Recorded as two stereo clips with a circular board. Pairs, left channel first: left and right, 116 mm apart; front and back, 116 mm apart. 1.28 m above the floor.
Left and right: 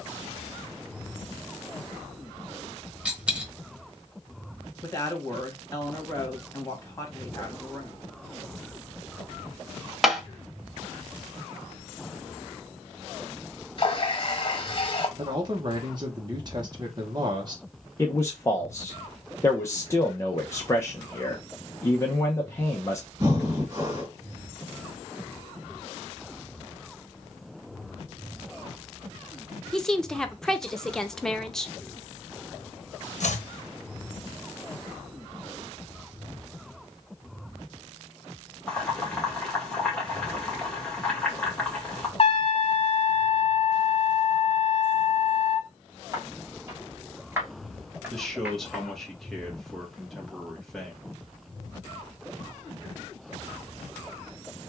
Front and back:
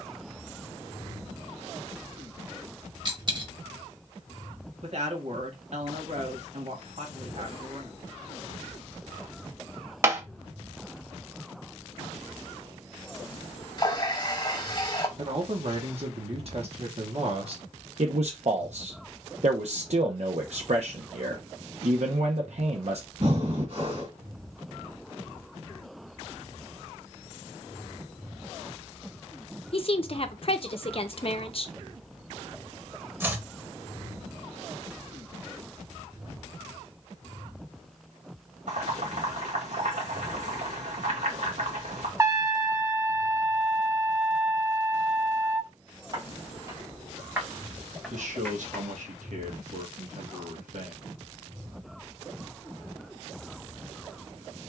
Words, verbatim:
Without a word, Eleanor rose and walked haughtily out of the room. Had all the writings of the New Testament been lost? It was false. There was still no expression here, even when the pain must... He seems to have a prejudice against marriage. This shows how much he cared for contemporary fame.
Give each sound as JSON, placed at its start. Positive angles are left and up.
{"t": 3.0, "sound": "a dropped coin", "azimuth_deg": -165, "distance_m": 1.3}
{"t": 4.8, "sound": "a woman speaking", "azimuth_deg": 155, "distance_m": 1.7}
{"t": 10.0, "sound": "tapping", "azimuth_deg": -175, "distance_m": 0.9}
{"t": 13.8, "sound": "a running tap", "azimuth_deg": 50, "distance_m": 1.1}
{"t": 15.2, "sound": "a man speaking", "azimuth_deg": -145, "distance_m": 0.8}
{"t": 18.0, "sound": "a man speaking", "azimuth_deg": 155, "distance_m": 0.6}
{"t": 23.2, "sound": "breathing", "azimuth_deg": -150, "distance_m": 2.0}
{"t": 29.7, "sound": "a woman speaking", "azimuth_deg": 5, "distance_m": 0.6}
{"t": 33.2, "sound": "chopping", "azimuth_deg": 110, "distance_m": 0.8}
{"t": 38.7, "sound": "boiling", "azimuth_deg": 170, "distance_m": 1.7}
{"t": 42.2, "sound": "a trumpet", "azimuth_deg": 115, "distance_m": 0.9}
{"t": 46.1, "sound": "footsteps", "azimuth_deg": -145, "distance_m": 1.8}
{"t": 48.1, "sound": "a man speaking", "azimuth_deg": 175, "distance_m": 1.2}